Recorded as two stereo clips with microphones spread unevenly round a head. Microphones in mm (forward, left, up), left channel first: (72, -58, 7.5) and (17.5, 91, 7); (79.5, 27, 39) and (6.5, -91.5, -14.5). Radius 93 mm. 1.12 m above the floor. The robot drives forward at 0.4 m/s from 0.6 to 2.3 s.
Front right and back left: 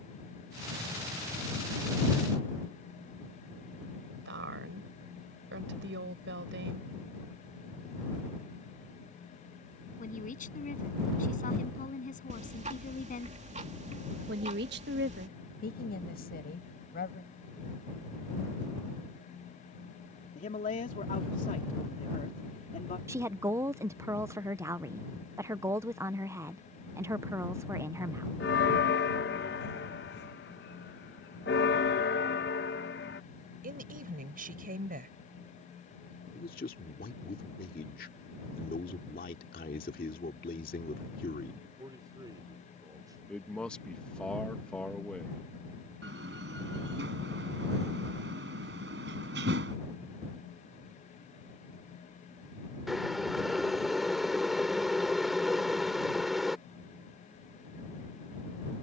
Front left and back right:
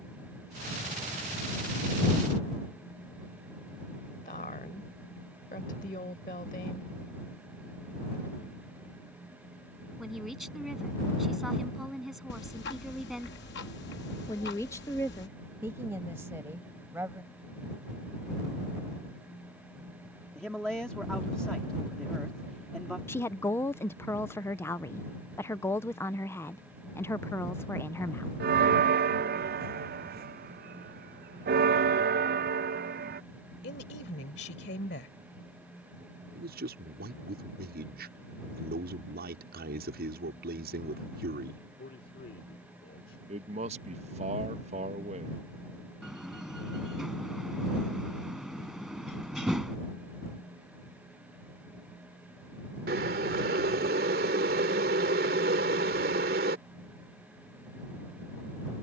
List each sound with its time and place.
4.2 s a woman speaking: 110° left
10.0 s a woman speaking: 30° right
12.3 s ticking: 65° left
14.3 s a woman speaking: 140° left
15.6 s a woman speaking: 45° right
20.4 s a man speaking: 30° right
23.1 s a woman speaking: 160° left
28.4 s a bell: 110° right
33.6 s a woman speaking: 75° left
36.4 s a man speaking: 120° right
41.8 s a man speaking: 45° left
43.3 s a man speaking: 155° right
46.0 s a door slam: 145° left
52.9 s boiling: 160° right